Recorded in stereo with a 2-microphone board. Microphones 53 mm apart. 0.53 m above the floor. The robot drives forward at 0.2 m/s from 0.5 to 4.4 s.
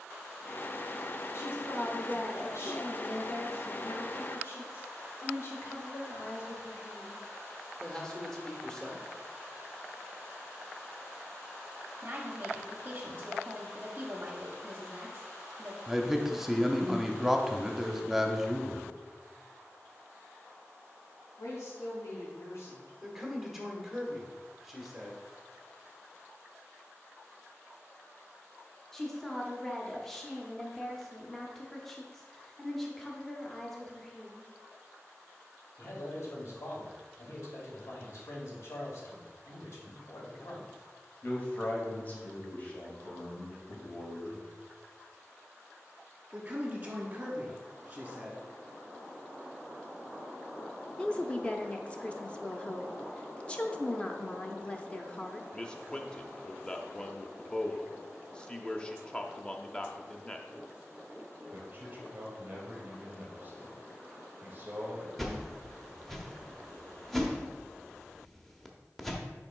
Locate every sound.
1.3 s a woman speaking: 60° left (ahead or behind), 1.8 m; by 7.2 s 55° left (ahead or behind), 2.0 m
7.8 s a man speaking: 10° left (ahead or behind), 1.7 m
12.0 s a woman speaking: 35° right (ahead or behind), 0.8 m
15.9 s a man speaking: 5° right (ahead or behind), 0.7 m
21.4 s a woman speaking: 75° left (ahead or behind), 3 m
23.0 s a man speaking: 5° right (ahead or behind), 1.6 m
28.9 s a woman speaking: 5° left (ahead or behind), 0.9 m
35.8 s a man speaking: 65° left (ahead or behind), 2.5 m
41.2 s a man speaking: 35° left (ahead or behind), 2.5 m
46.3 s a man speaking: 25° right (ahead or behind), 1.3 m
51.0 s a woman speaking: 20° left (ahead or behind), 0.6 m
55.5 s a man speaking: 20° left (ahead or behind), 0.6 m
61.5 s a man speaking: 35° right (ahead or behind), 2.5 m
65.2 s a whoosh: 5° left (ahead or behind), 0.9 m